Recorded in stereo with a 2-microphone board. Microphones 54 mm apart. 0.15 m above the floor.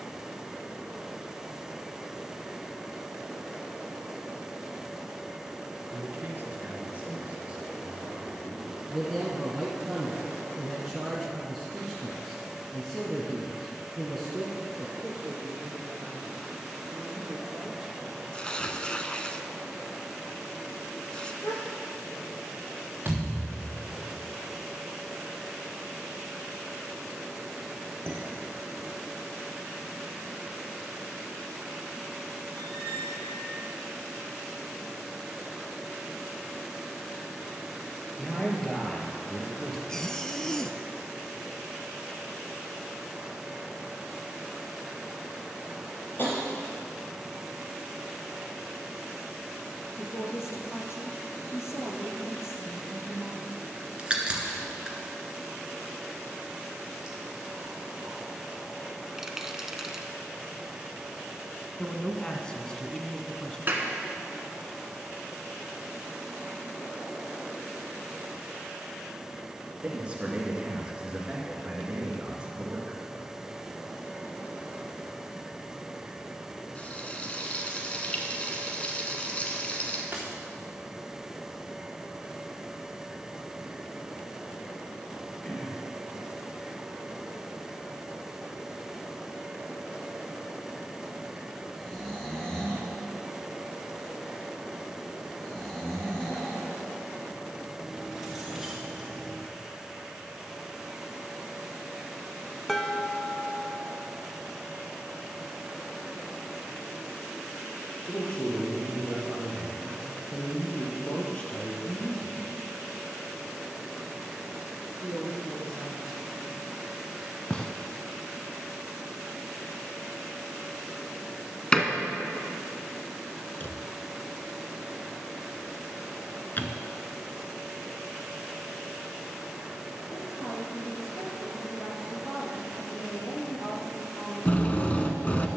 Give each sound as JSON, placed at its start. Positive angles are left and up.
{"t": 5.9, "sound": "a man speaking", "side_deg": -45, "distance_m": 1.5}
{"t": 8.9, "sound": "a man speaking", "side_deg": 0, "distance_m": 1.5}
{"t": 15.0, "sound": "a man speaking", "side_deg": -15, "distance_m": 3.5}
{"t": 18.3, "sound": "tearing paper", "side_deg": 20, "distance_m": 0.7}
{"t": 21.4, "sound": "a gasp", "side_deg": 65, "distance_m": 2.5}
{"t": 23.1, "sound": "a thud", "side_deg": -40, "distance_m": 3.5}
{"t": 28.1, "sound": "dishes clattering", "side_deg": 20, "distance_m": 3.0}
{"t": 32.5, "sound": "a squeak", "side_deg": 50, "distance_m": 4.5}
{"t": 38.2, "sound": "a man speaking", "side_deg": 10, "distance_m": 2.5}
{"t": 39.9, "sound": "a zipper", "side_deg": 10, "distance_m": 0.5}
{"t": 46.2, "sound": "tapping", "side_deg": 40, "distance_m": 3.5}
{"t": 50.0, "sound": "a woman speaking", "side_deg": 60, "distance_m": 2.0}
{"t": 54.0, "sound": "a crack", "side_deg": -20, "distance_m": 1.8}
{"t": 59.2, "sound": "a rattle", "side_deg": -10, "distance_m": 0.8}
{"t": 61.8, "sound": "a man speaking", "side_deg": 15, "distance_m": 1.1}
{"t": 63.7, "sound": "a clap", "side_deg": -40, "distance_m": 1.6}
{"t": 69.8, "sound": "a man speaking", "side_deg": -20, "distance_m": 2.5}
{"t": 76.8, "sound": "frying", "side_deg": 25, "distance_m": 1.4}
{"t": 80.1, "sound": "a dropped coin", "side_deg": -40, "distance_m": 4.0}
{"t": 85.4, "sound": "throat clearing", "side_deg": 10, "distance_m": 2.5}
{"t": 91.8, "sound": "snoring", "side_deg": 10, "distance_m": 3.0}
{"t": 97.8, "sound": "keys jangling", "side_deg": 0, "distance_m": 3.0}
{"t": 102.7, "sound": "dishes clattering", "side_deg": 5, "distance_m": 0.7}
{"t": 108.1, "sound": "a man speaking", "side_deg": 30, "distance_m": 2.5}
{"t": 115.0, "sound": "a woman speaking", "side_deg": -5, "distance_m": 2.5}
{"t": 117.5, "sound": "a gunshot", "side_deg": 20, "distance_m": 0.6}
{"t": 121.7, "sound": "a door slam", "side_deg": 15, "distance_m": 1.3}
{"t": 123.6, "sound": "a drawer", "side_deg": 40, "distance_m": 0.7}
{"t": 130.1, "sound": "a woman speaking", "side_deg": 65, "distance_m": 2.5}
{"t": 134.4, "sound": "a drill", "side_deg": 30, "distance_m": 0.8}